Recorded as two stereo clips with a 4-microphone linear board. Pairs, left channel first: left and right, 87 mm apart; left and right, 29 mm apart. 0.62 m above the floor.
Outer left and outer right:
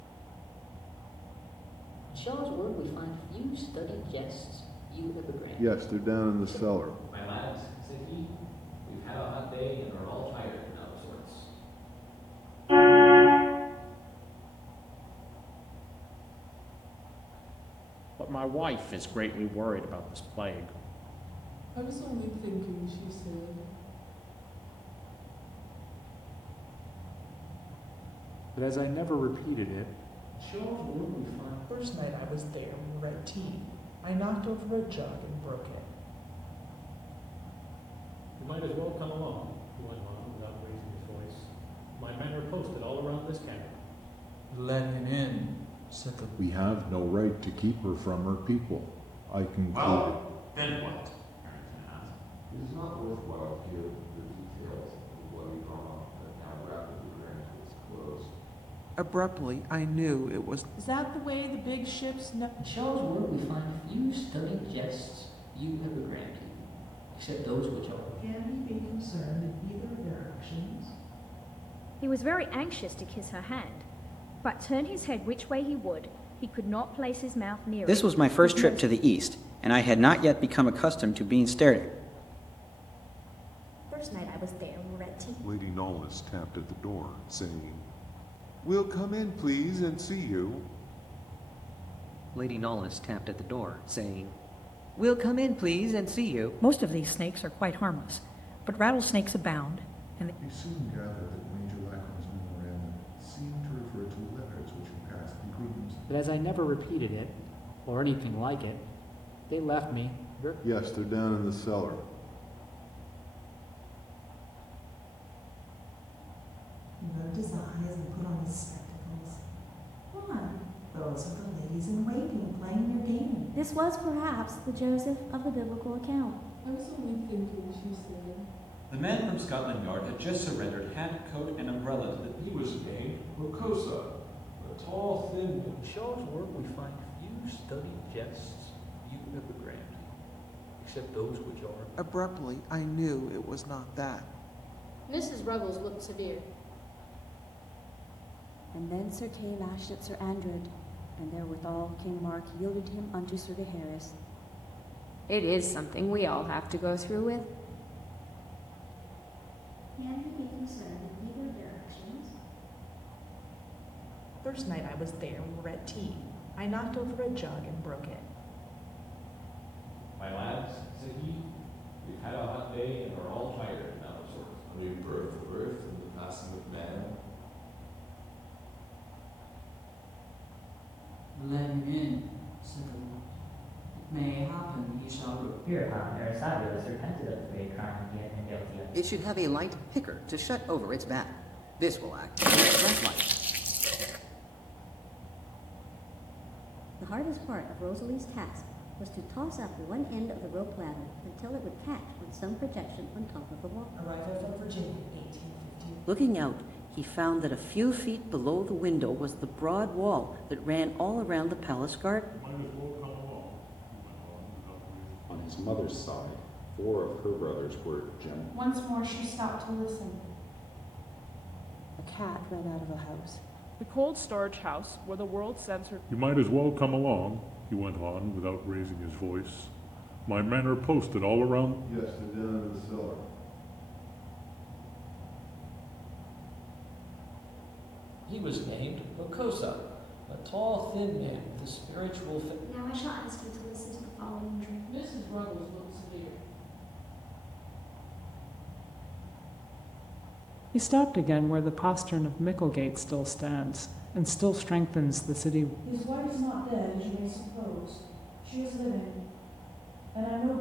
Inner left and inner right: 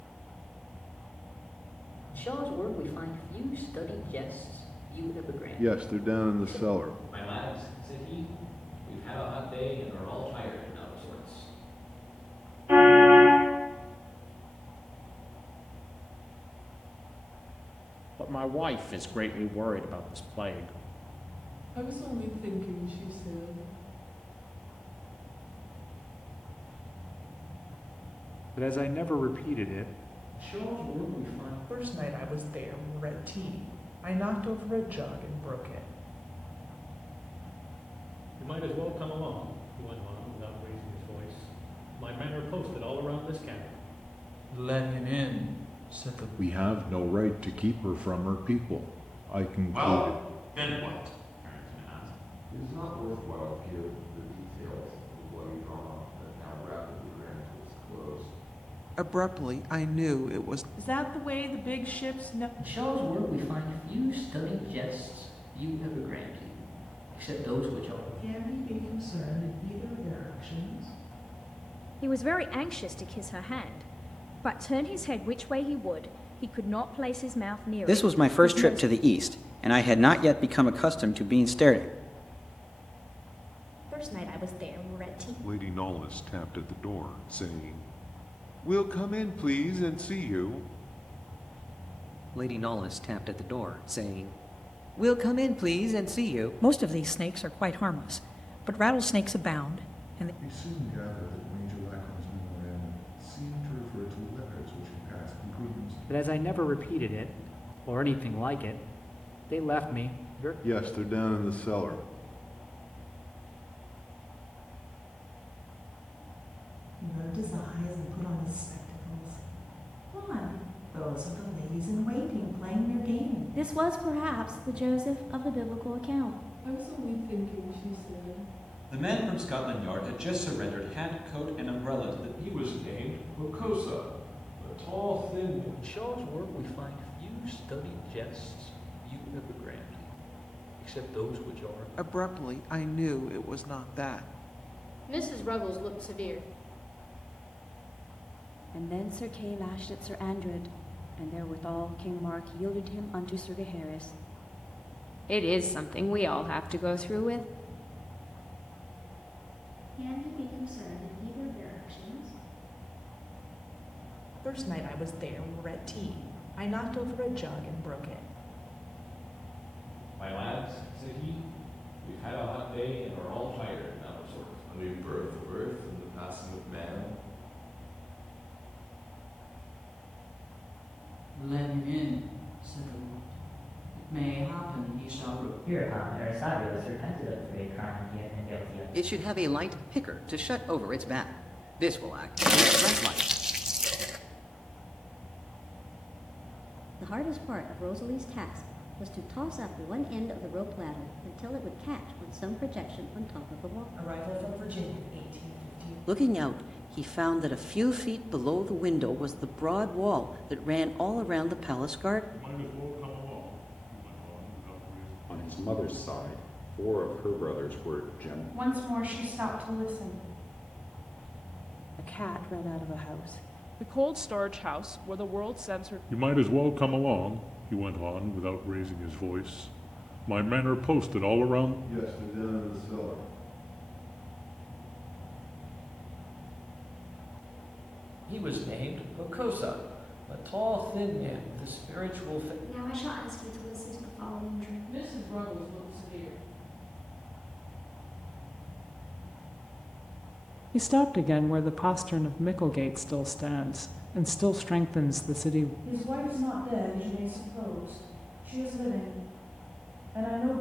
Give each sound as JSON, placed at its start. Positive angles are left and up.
{"t": 2.1, "sound": "a man speaking", "side_deg": 65, "distance_m": 2.5}
{"t": 5.6, "sound": "a man speaking", "side_deg": -35, "distance_m": 0.7}
{"t": 7.1, "sound": "a man speaking", "side_deg": 30, "distance_m": 7.0}
{"t": 12.7, "sound": "a car horn", "side_deg": -80, "distance_m": 7.0}
{"t": 18.2, "sound": "a man speaking", "side_deg": -5, "distance_m": 1.0}
{"t": 21.8, "sound": "a woman speaking", "side_deg": -55, "distance_m": 4.0}
{"t": 28.6, "sound": "a man speaking", "side_deg": 50, "distance_m": 1.2}
{"t": 30.3, "sound": "a man speaking", "side_deg": -60, "distance_m": 7.5}
{"t": 31.7, "sound": "a woman speaking", "side_deg": -65, "distance_m": 3.0}
{"t": 38.4, "sound": "a man speaking", "side_deg": -45, "distance_m": 2.5}
{"t": 44.5, "sound": "a woman speaking", "side_deg": -40, "distance_m": 2.5}
{"t": 46.4, "sound": "a man speaking", "side_deg": -45, "distance_m": 0.8}
{"t": 49.7, "sound": "a man speaking", "side_deg": -35, "distance_m": 6.5}
{"t": 52.5, "sound": "a man speaking", "side_deg": -55, "distance_m": 4.5}
{"t": 59.0, "sound": "a woman speaking", "side_deg": -20, "distance_m": 0.6}
{"t": 60.8, "sound": "a woman speaking", "side_deg": 55, "distance_m": 1.4}
{"t": 62.6, "sound": "a man speaking", "side_deg": -60, "distance_m": 4.5}
{"t": 68.2, "sound": "a woman speaking", "side_deg": 10, "distance_m": 9.5}
{"t": 72.0, "sound": "a man speaking", "side_deg": 15, "distance_m": 0.5}
{"t": 77.9, "sound": "a man speaking", "side_deg": 0, "distance_m": 0.5}
{"t": 83.9, "sound": "a woman speaking", "side_deg": -30, "distance_m": 2.5}
{"t": 85.4, "sound": "a man speaking", "side_deg": 40, "distance_m": 1.0}
{"t": 92.3, "sound": "a man speaking", "side_deg": -10, "distance_m": 0.8}
{"t": 96.6, "sound": "a man speaking", "side_deg": 15, "distance_m": 0.5}
{"t": 100.4, "sound": "a man speaking", "side_deg": 0, "distance_m": 7.0}
{"t": 106.1, "sound": "a man speaking", "side_deg": 60, "distance_m": 1.2}
{"t": 110.6, "sound": "a man speaking", "side_deg": 45, "distance_m": 1.5}
{"t": 117.0, "sound": "a woman speaking", "side_deg": -40, "distance_m": 6.5}
{"t": 123.6, "sound": "a woman speaking", "side_deg": -35, "distance_m": 1.2}
{"t": 126.6, "sound": "a woman speaking", "side_deg": -55, "distance_m": 5.5}
{"t": 128.9, "sound": "a man speaking", "side_deg": -20, "distance_m": 4.5}
{"t": 132.4, "sound": "a man speaking", "side_deg": -40, "distance_m": 6.0}
{"t": 135.8, "sound": "a man speaking", "side_deg": 30, "distance_m": 3.0}
{"t": 142.0, "sound": "a woman speaking", "side_deg": 40, "distance_m": 0.7}
{"t": 145.1, "sound": "a woman speaking", "side_deg": 40, "distance_m": 1.8}
{"t": 148.7, "sound": "a woman speaking", "side_deg": 40, "distance_m": 1.3}
{"t": 155.3, "sound": "a woman speaking", "side_deg": 35, "distance_m": 1.0}
{"t": 160.0, "sound": "a woman speaking", "side_deg": -35, "distance_m": 8.5}
{"t": 164.4, "sound": "a woman speaking", "side_deg": 10, "distance_m": 2.5}
{"t": 170.2, "sound": "a man speaking", "side_deg": 15, "distance_m": 5.0}
{"t": 174.7, "sound": "a man speaking", "side_deg": -75, "distance_m": 6.5}
{"t": 181.3, "sound": "a woman speaking", "side_deg": -35, "distance_m": 6.0}
{"t": 185.7, "sound": "a man speaking", "side_deg": -20, "distance_m": 5.0}
{"t": 188.9, "sound": "a man speaking", "side_deg": -35, "distance_m": 1.0}
{"t": 192.4, "sound": "a crack", "side_deg": -20, "distance_m": 1.1}
{"t": 197.0, "sound": "a woman speaking", "side_deg": -30, "distance_m": 1.2}
{"t": 204.0, "sound": "a woman speaking", "side_deg": -55, "distance_m": 3.5}
{"t": 206.1, "sound": "a woman speaking", "side_deg": -20, "distance_m": 1.0}
{"t": 212.3, "sound": "a man speaking", "side_deg": -40, "distance_m": 4.0}
{"t": 215.3, "sound": "a man speaking", "side_deg": 60, "distance_m": 1.6}
{"t": 218.5, "sound": "a woman speaking", "side_deg": -50, "distance_m": 5.0}
{"t": 222.0, "sound": "a woman speaking", "side_deg": 50, "distance_m": 1.3}
{"t": 223.8, "sound": "a woman speaking", "side_deg": -20, "distance_m": 0.6}
{"t": 226.1, "sound": "a man speaking", "side_deg": -25, "distance_m": 0.7}
{"t": 231.8, "sound": "a man speaking", "side_deg": -10, "distance_m": 7.5}
{"t": 238.3, "sound": "a man speaking", "side_deg": -75, "distance_m": 3.5}
{"t": 242.6, "sound": "a woman speaking", "side_deg": 5, "distance_m": 9.0}
{"t": 244.9, "sound": "a woman speaking", "side_deg": -65, "distance_m": 4.5}
{"t": 250.7, "sound": "a woman speaking", "side_deg": 5, "distance_m": 0.6}
{"t": 255.8, "sound": "a woman speaking", "side_deg": -80, "distance_m": 3.0}